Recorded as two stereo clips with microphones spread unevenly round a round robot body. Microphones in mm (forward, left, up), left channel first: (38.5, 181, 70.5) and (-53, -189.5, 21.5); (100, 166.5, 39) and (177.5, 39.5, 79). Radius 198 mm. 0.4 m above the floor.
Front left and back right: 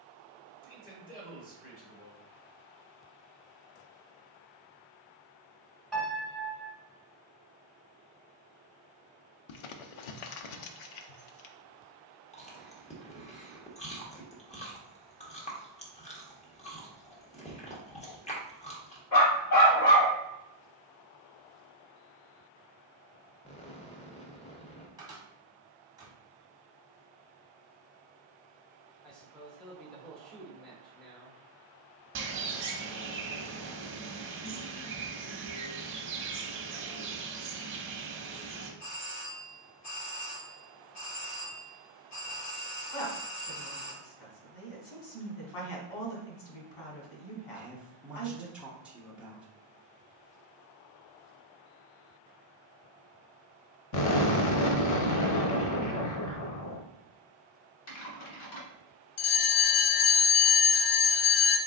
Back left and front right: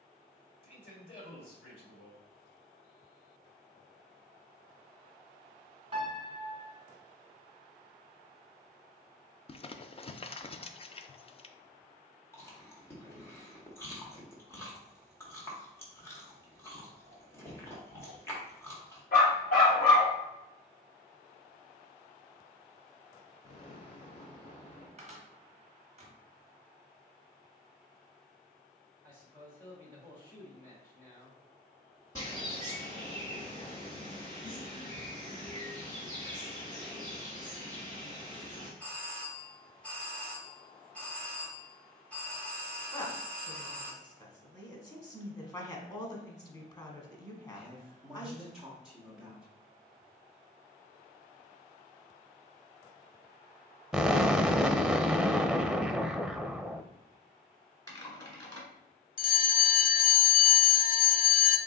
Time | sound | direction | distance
0.6 | a man speaking | 145° left | 1.8 m
5.9 | a piano | 35° right | 1.4 m
9.5 | crumpling | 75° left | 0.5 m
12.3 | chewing | 150° left | 1.0 m
19.1 | a dog barking | 125° left | 1.3 m
23.4 | an explosion | 155° left | 0.5 m
25.0 | a cupboard door | 45° right | 1.5 m
29.0 | a man speaking | 170° left | 1.1 m
32.1 | a bird | 165° right | 0.9 m
38.8 | a doorbell | 75° left | 1.4 m
42.9 | a woman speaking | 70° left | 1.6 m
47.5 | a man speaking | 170° right | 0.9 m
53.9 | an explosion | 30° left | 0.6 m
57.9 | typing on a keyboard | 70° left | 1.8 m
59.2 | a bell | 90° left | 0.6 m